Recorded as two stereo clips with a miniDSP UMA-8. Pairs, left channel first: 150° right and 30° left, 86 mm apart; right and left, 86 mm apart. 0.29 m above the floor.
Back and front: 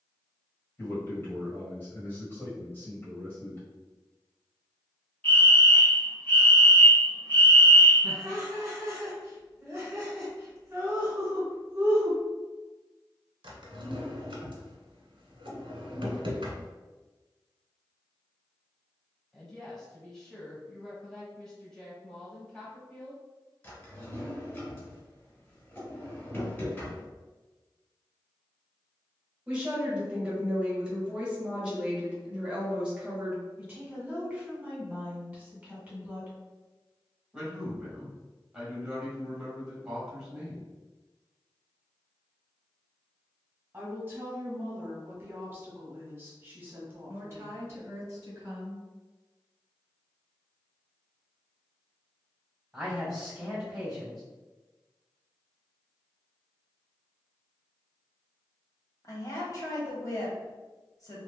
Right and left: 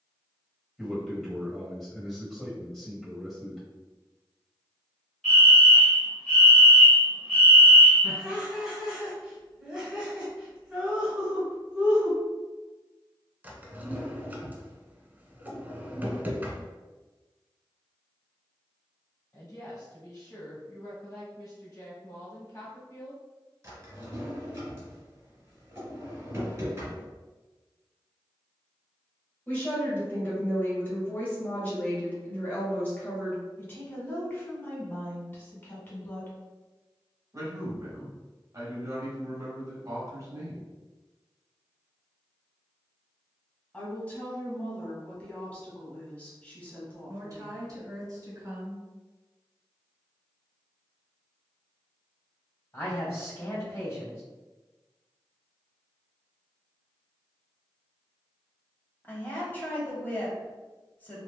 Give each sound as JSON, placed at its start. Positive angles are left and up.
{"t": 0.8, "sound": "a man speaking", "azimuth_deg": -175, "distance_m": 1.7}
{"t": 5.2, "sound": "a fire alarm", "azimuth_deg": -160, "distance_m": 1.8}
{"t": 8.0, "sound": "laughter", "azimuth_deg": 10, "distance_m": 1.3}
{"t": 13.4, "sound": "a drawer", "azimuth_deg": 20, "distance_m": 0.6}
{"t": 19.3, "sound": "a woman speaking", "azimuth_deg": -70, "distance_m": 1.5}
{"t": 23.6, "sound": "a drawer", "azimuth_deg": 145, "distance_m": 1.7}
{"t": 29.5, "sound": "a woman speaking", "azimuth_deg": -40, "distance_m": 1.4}
{"t": 33.6, "sound": "a woman speaking", "azimuth_deg": -40, "distance_m": 1.6}
{"t": 37.3, "sound": "a man speaking", "azimuth_deg": 105, "distance_m": 1.3}
{"t": 43.7, "sound": "a woman speaking", "azimuth_deg": -25, "distance_m": 1.2}
{"t": 47.1, "sound": "a woman speaking", "azimuth_deg": 75, "distance_m": 1.7}
{"t": 52.7, "sound": "a man speaking", "azimuth_deg": -55, "distance_m": 1.8}
{"t": 59.0, "sound": "a woman speaking", "azimuth_deg": -150, "distance_m": 1.3}